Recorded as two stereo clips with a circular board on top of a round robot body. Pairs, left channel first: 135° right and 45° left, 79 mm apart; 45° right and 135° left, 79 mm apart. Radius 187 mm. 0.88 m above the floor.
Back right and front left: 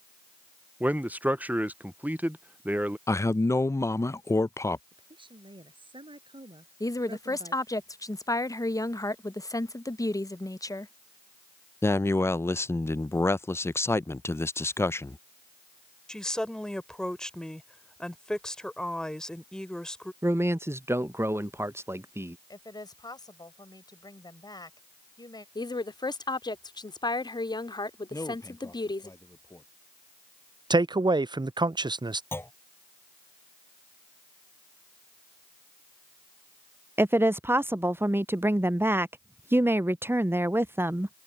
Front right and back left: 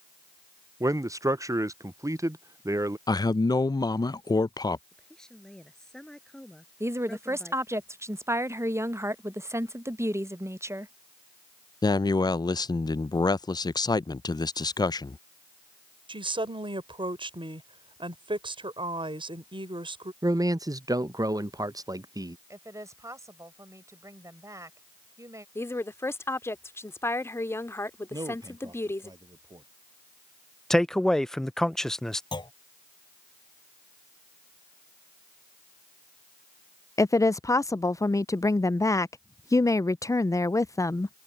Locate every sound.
0.8 s a man speaking: 110° left
3.1 s a man speaking: 80° right
4.9 s a woman speaking: 40° left
6.8 s a woman speaking: 175° right
11.8 s a man speaking: 80° right
16.1 s a woman speaking: 145° left
20.2 s a man speaking: 100° left
22.5 s a woman speaking: 175° right
25.6 s a woman speaking: 105° right
28.1 s a man speaking: 170° left
30.7 s a man speaking: 40° left
32.3 s a clunk: 75° right
37.0 s a woman speaking: 10° right